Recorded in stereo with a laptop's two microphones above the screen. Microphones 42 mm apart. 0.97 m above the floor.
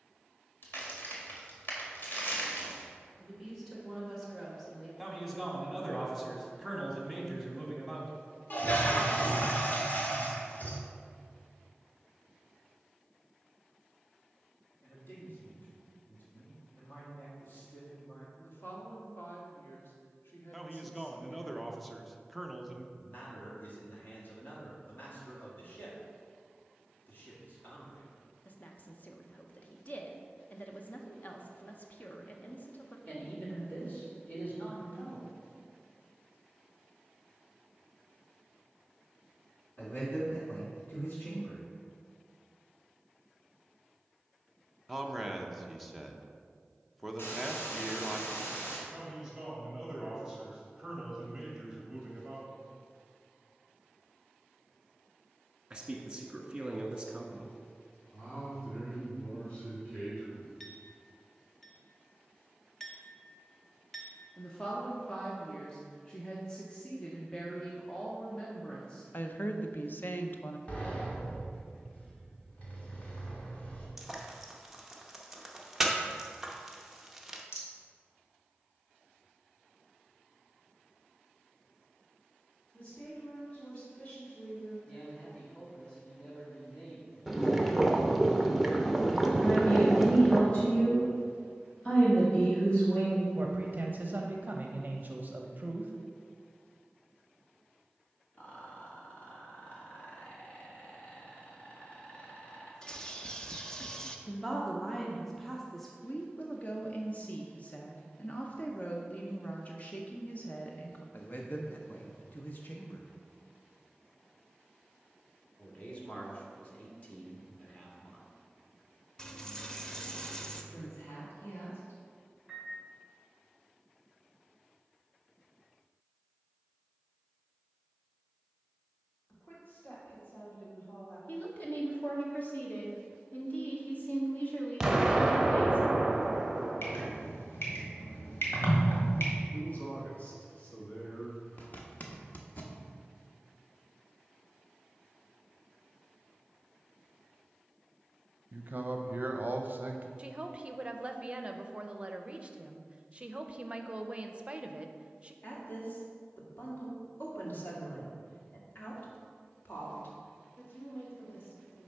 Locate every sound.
0.6 s a crack: 55° left (ahead or behind), 1.8 m
3.2 s a woman speaking: 5° left (ahead or behind), 1.7 m
5.0 s a man speaking: 5° left (ahead or behind), 2 m
8.5 s a toilet flushing: 45° left (ahead or behind), 1.0 m
14.8 s a man speaking: 50° left (ahead or behind), 1.9 m
18.4 s a woman speaking: 65° left (ahead or behind), 1.6 m
20.5 s a man speaking: centre (ahead or behind), 0.5 m
22.9 s a man speaking: 45° left (ahead or behind), 2 m
28.4 s a woman speaking: 40° left (ahead or behind), 0.8 m
33.1 s a man speaking: 40° left (ahead or behind), 3 m
39.8 s a man speaking: 55° left (ahead or behind), 3 m
44.9 s a man speaking: centre (ahead or behind), 0.5 m
47.2 s a hiss: 65° left (ahead or behind), 1.8 m
48.9 s a man speaking: 5° right (ahead or behind), 1.9 m
55.7 s a man speaking: 15° right (ahead or behind), 1.2 m
58.1 s a man speaking: 25° left (ahead or behind), 1.9 m
60.6 s a clink: 5° left (ahead or behind), 0.7 m
64.4 s a woman speaking: 20° left (ahead or behind), 0.7 m
69.1 s a woman speaking: 50° left (ahead or behind), 0.5 m
70.7 s a sliding door: 30° left (ahead or behind), 1.9 m
74.0 s frying: 5° right (ahead or behind), 0.6 m
77.5 s a rattle: 85° left, 1.5 m
82.7 s a woman speaking: 30° left (ahead or behind), 2.5 m
84.9 s a man speaking: 15° left (ahead or behind), 1.0 m
87.3 s boiling: centre (ahead or behind), 0.8 m
89.4 s a woman speaking: 30° left (ahead or behind), 1.5 m
93.3 s a man speaking: 45° right (ahead or behind), 0.6 m
98.4 s a rattle: 40° left (ahead or behind), 1.7 m
102.8 s a bird: 20° left (ahead or behind), 0.5 m
104.3 s a woman speaking: 5° left (ahead or behind), 0.6 m
106.0 s a woman speaking: 35° left (ahead or behind), 0.6 m
111.1 s a man speaking: 45° left (ahead or behind), 0.5 m
115.6 s a man speaking: 30° left (ahead or behind), 1.9 m
119.2 s a dropped coin: 20° left (ahead or behind), 0.7 m
120.7 s a woman speaking: 75° left (ahead or behind), 2 m
122.5 s a piano: centre (ahead or behind), 1.8 m
129.3 s a woman speaking: 55° left (ahead or behind), 2 m
131.3 s a woman speaking: 40° left (ahead or behind), 1.3 m
134.8 s an explosion: 10° right (ahead or behind), 0.8 m
136.8 s dripping: 70° left (ahead or behind), 1.7 m
139.5 s a man speaking: 40° left (ahead or behind), 1.6 m
141.6 s a zipper: 40° left (ahead or behind), 0.7 m
148.5 s a man speaking: 45° right (ahead or behind), 0.6 m
150.2 s a woman speaking: 30° right (ahead or behind), 0.6 m
155.4 s a woman speaking: 50° left (ahead or behind), 1.9 m
160.6 s a woman speaking: 70° left (ahead or behind), 1.7 m